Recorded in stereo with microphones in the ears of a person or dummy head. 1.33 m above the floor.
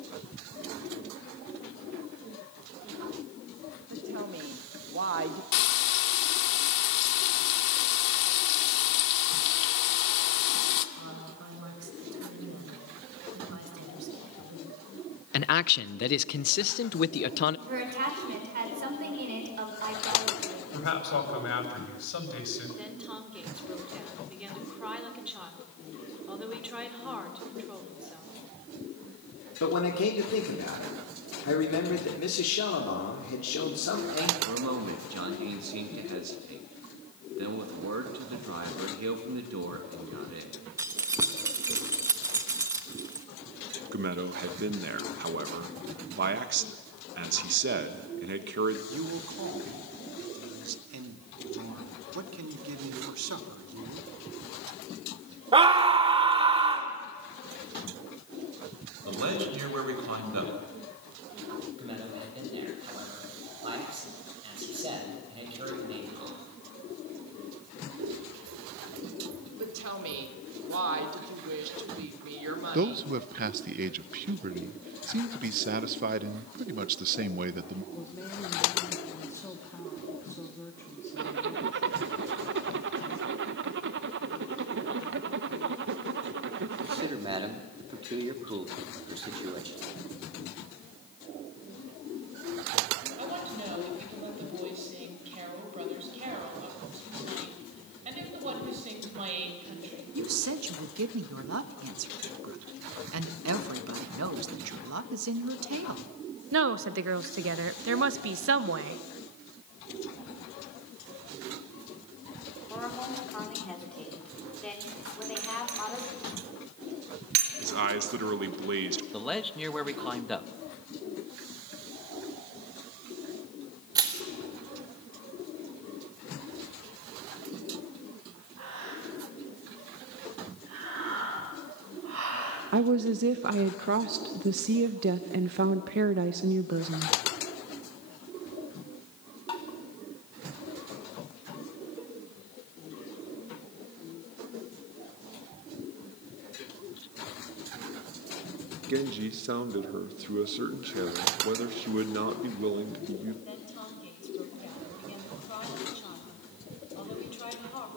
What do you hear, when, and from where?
3.9 s a woman speaking: 65° right (ahead or behind), 2 m; by 5.4 s 60° right (ahead or behind), 0.8 m
5.5 s frying: 65° left (ahead or behind), 1.9 m
10.9 s a woman speaking: 75° right (ahead or behind), 5.5 m
15.3 s a man speaking: 50° left (ahead or behind), 0.7 m
17.7 s a woman speaking: 45° right (ahead or behind), 5 m
20.7 s a man speaking: 75° left (ahead or behind), 6.5 m
22.8 s a woman speaking: 5° right (ahead or behind), 4 m
29.6 s a man speaking: 85° left, 3 m
34.5 s a man speaking: 80° right, 2.5 m
40.8 s keys jangling: 10° right (ahead or behind), 0.9 m
43.9 s a man speaking: 50° right (ahead or behind), 1.8 m
48.9 s a man speaking: 80° right, 2.5 m
55.5 s a scream: 25° right (ahead or behind), 2.5 m
59.0 s a man speaking: 85° right, 6.5 m
61.8 s a man speaking: 30° right (ahead or behind), 9 m
68.0 s scissors: 75° right (ahead or behind), 3 m
69.6 s a woman speaking: 75° right (ahead or behind), 3.5 m
72.7 s a man speaking: 45° right (ahead or behind), 1.0 m
77.9 s a woman speaking: 15° left (ahead or behind), 2.5 m
81.2 s a zipper: 55° right (ahead or behind), 0.9 m
86.8 s a man speaking: 20° right (ahead or behind), 2 m
93.2 s a woman speaking: 40° right (ahead or behind), 6.5 m
100.2 s a woman speaking: 70° right (ahead or behind), 2.0 m
106.5 s a woman speaking: 60° right (ahead or behind), 1.0 m
112.7 s a woman speaking: 5° left (ahead or behind), 3.5 m
115.0 s a doorbell: 70° right (ahead or behind), 4.5 m
117.6 s a man speaking: 60° right (ahead or behind), 1.7 m
119.1 s a man speaking: centre (ahead or behind), 1.5 m
124.0 s crushing: 25° right (ahead or behind), 2.5 m
128.6 s breathing: 85° right, 7.5 m
132.7 s a woman speaking: 55° right (ahead or behind), 0.8 m
139.5 s tapping: 25° left (ahead or behind), 2 m
142.0 s a cowbell: 10° right (ahead or behind), 6 m
148.9 s a man speaking: 55° right (ahead or behind), 1.4 m
153.4 s a woman speaking: 35° left (ahead or behind), 5.5 m